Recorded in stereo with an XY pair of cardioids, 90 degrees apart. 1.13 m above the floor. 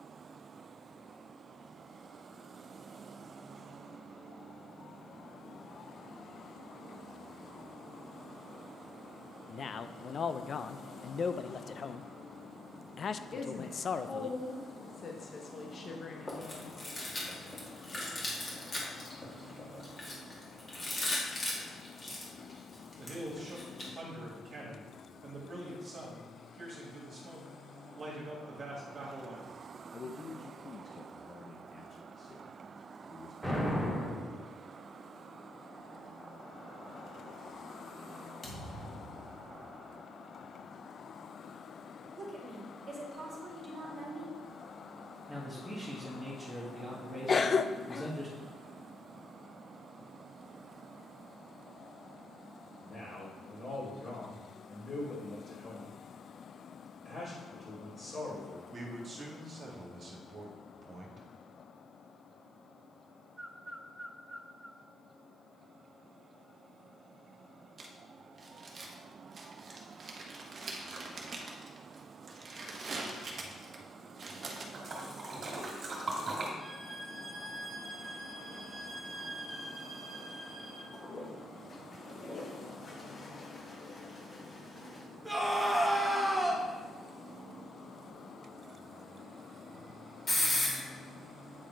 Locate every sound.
9.5 s a man speaking: 45° left, 0.5 m
13.3 s a woman speaking: 45° left, 0.9 m
16.3 s chewing: 30° left, 2 m
23.0 s a man speaking: 55° right, 1.8 m
29.9 s a man speaking: 35° left, 0.6 m
33.4 s an explosion: straight ahead, 2.5 m
38.4 s a thud: 25° left, 2.5 m
42.2 s a woman speaking: 50° right, 1.7 m
45.3 s a man speaking: 10° left, 1.8 m
47.3 s a cough: 35° left, 0.5 m
52.8 s a man speaking: 40° left, 2.5 m
58.7 s a man speaking: 55° right, 1.7 m
63.4 s a bird: 15° right, 0.8 m
67.8 s crumpling: 50° right, 1.2 m
74.7 s a splash: 55° right, 1.9 m
76.6 s a violin: 30° right, 3 m
80.9 s a toilet flushing: 30° left, 1.4 m
85.2 s a scream: 15° right, 1.5 m
90.3 s a hiss: 25° left, 2.5 m